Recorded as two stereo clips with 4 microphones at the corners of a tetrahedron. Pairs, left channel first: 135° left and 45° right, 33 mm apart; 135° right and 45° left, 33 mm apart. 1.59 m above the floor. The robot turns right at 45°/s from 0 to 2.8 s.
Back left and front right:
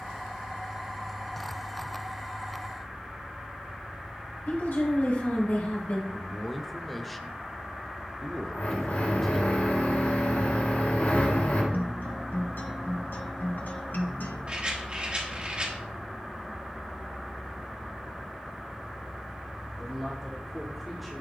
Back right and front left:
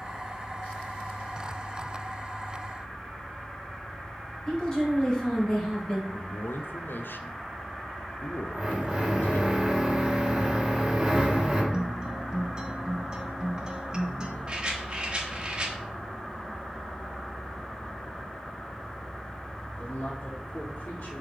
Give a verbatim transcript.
People generally find they have been... For more information, or... not that a poor creature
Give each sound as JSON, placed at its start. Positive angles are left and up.
{"t": 4.5, "sound": "a woman speaking", "azimuth_deg": 160, "distance_m": 2.0}
{"t": 6.1, "sound": "a man speaking", "azimuth_deg": -140, "distance_m": 0.6}
{"t": 8.5, "sound": "a drill", "azimuth_deg": 125, "distance_m": 3.0}
{"t": 11.7, "sound": "a guitar", "azimuth_deg": 115, "distance_m": 0.9}
{"t": 14.5, "sound": "a rattle", "azimuth_deg": 0, "distance_m": 1.4}
{"t": 19.8, "sound": "a woman speaking", "azimuth_deg": -130, "distance_m": 1.8}